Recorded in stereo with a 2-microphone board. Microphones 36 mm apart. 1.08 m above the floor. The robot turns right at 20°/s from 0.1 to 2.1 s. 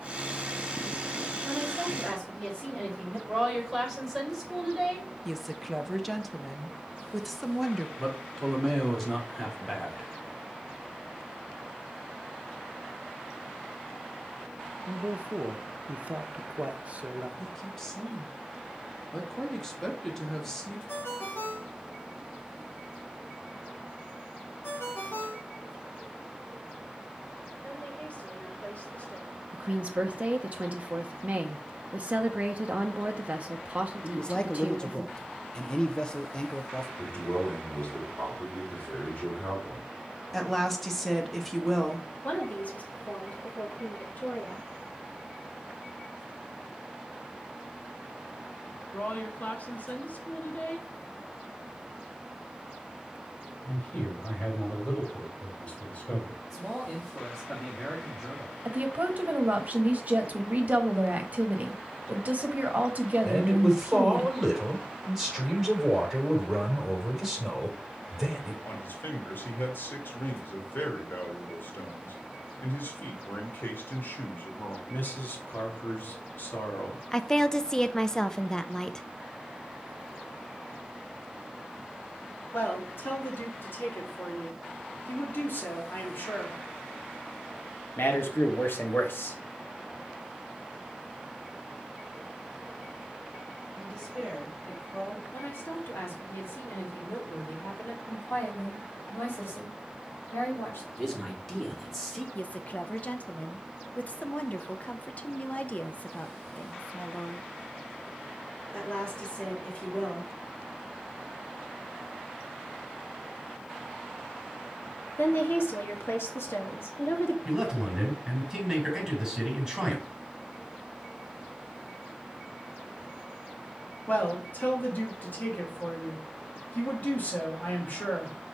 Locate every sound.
1.4 s a woman speaking: 10° left (ahead or behind), 3 m; by 3.2 s 25° left (ahead or behind), 3 m
3.3 s a woman speaking: 5° right (ahead or behind), 3.5 m
5.2 s a woman speaking: centre (ahead or behind), 0.6 m
8.0 s a man speaking: 5° left (ahead or behind), 2.5 m
14.9 s a man speaking: 40° right (ahead or behind), 0.9 m
17.4 s a woman speaking: 10° left (ahead or behind), 1.9 m
20.9 s a ringtone: 85° left, 2.5 m
27.6 s a woman speaking: 35° left (ahead or behind), 4 m
29.5 s a woman speaking: 35° right (ahead or behind), 0.6 m
34.0 s a man speaking: 20° left (ahead or behind), 0.7 m
37.0 s a man speaking: 35° left (ahead or behind), 4 m
40.3 s a woman speaking: 5° left (ahead or behind), 1.4 m
42.2 s a woman speaking: 45° left (ahead or behind), 2.5 m
48.9 s a woman speaking: 45° left (ahead or behind), 1.3 m
53.6 s a man speaking: 35° left (ahead or behind), 4.5 m
56.5 s a man speaking: 5° left (ahead or behind), 1.8 m
58.6 s a woman speaking: 45° right (ahead or behind), 1.3 m
63.2 s a man speaking: centre (ahead or behind), 3.5 m
68.7 s a man speaking: 60° left (ahead or behind), 2 m
74.9 s a man speaking: 60° left (ahead or behind), 2.5 m
77.1 s a woman speaking: 15° left (ahead or behind), 0.6 m
82.5 s a man speaking: 65° left (ahead or behind), 2.5 m
88.0 s a man speaking: 65° left (ahead or behind), 1.4 m
93.8 s a woman speaking: 15° left (ahead or behind), 3 m
95.3 s a woman speaking: 80° left, 2.5 m
98.1 s a woman speaking: 80° left, 3 m
101.0 s a man speaking: 5° left (ahead or behind), 3 m
102.3 s a woman speaking: 40° left (ahead or behind), 0.8 m
108.7 s a woman speaking: 30° left (ahead or behind), 2.5 m
115.2 s a woman speaking: 75° left (ahead or behind), 1.7 m
117.5 s a man speaking: 10° right (ahead or behind), 3.5 m
124.1 s a man speaking: 50° left (ahead or behind), 2 m